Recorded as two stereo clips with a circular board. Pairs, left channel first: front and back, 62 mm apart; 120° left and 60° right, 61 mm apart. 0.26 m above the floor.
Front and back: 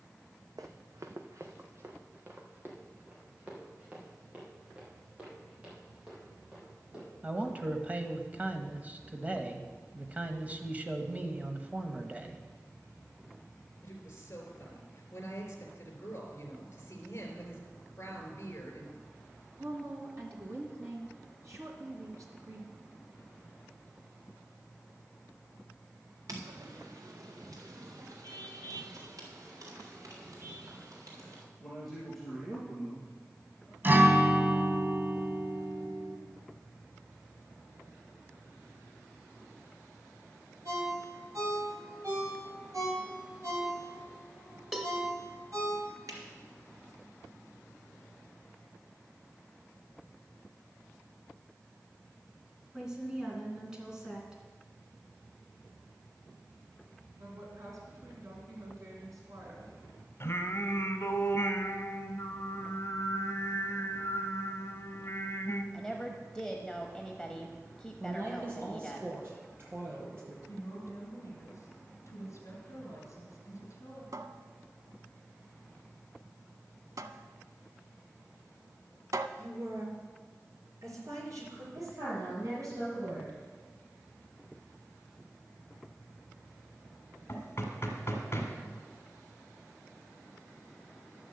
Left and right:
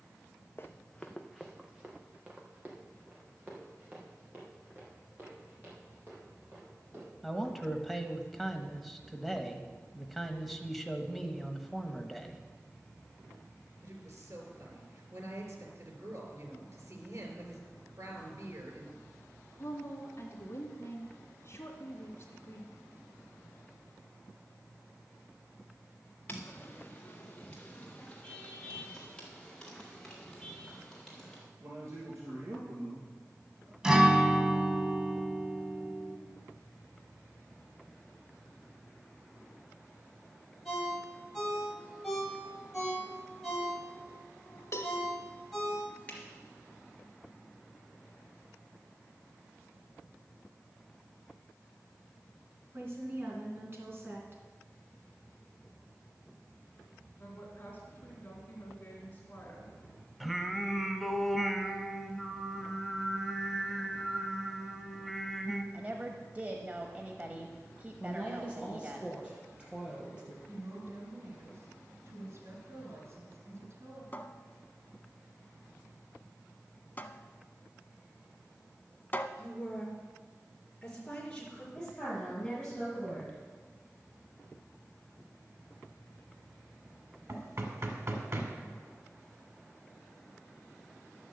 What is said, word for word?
I want to repay with kindness today the kindness you showed me on a former day. It was so funny when I expected a girl, you know, to see him with his brown beard and Homo and Gwynplaine shortly reached the green. When I was able to reopen them, place in the oven until set. And what passed between Don Quixote and his squire? I never did know anybody keep better notes than he does. Twilight was there. No gambling because he inspect her license and to tell her. You were as fine as you could. Miss Carlyle never spoke a word.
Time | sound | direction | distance
0.6 | running footsteps | 170° left | 0.9 m
7.2 | a man speaking | 150° right | 1.1 m
13.8 | a woman speaking | 50° right | 3.5 m
19.6 | a woman speaking | 160° left | 2 m
26.3 | footsteps | straight behind | 2 m
31.6 | a man speaking | 90° right | 4.5 m
33.8 | a guitar | 135° right | 1.0 m
40.6 | a ringtone | 155° right | 5.5 m
44.7 | a cowbell | 100° left | 1.0 m
46.1 | a finger snap | 175° right | 3 m
52.7 | a woman speaking | 105° right | 2.5 m
57.2 | a woman speaking | 175° left | 3.5 m
60.2 | singing | 30° left | 0.9 m
65.7 | a woman speaking | 70° right | 1.0 m
68.0 | a woman speaking | 130° right | 6 m
70.5 | a woman speaking | 35° right | 4 m
74.1 | a cupboard door | 175° left | 0.6 m
79.4 | a woman speaking | 160° right | 4 m
81.7 | a woman speaking | 155° right | 5.5 m
87.3 | knocking | 35° right | 1.9 m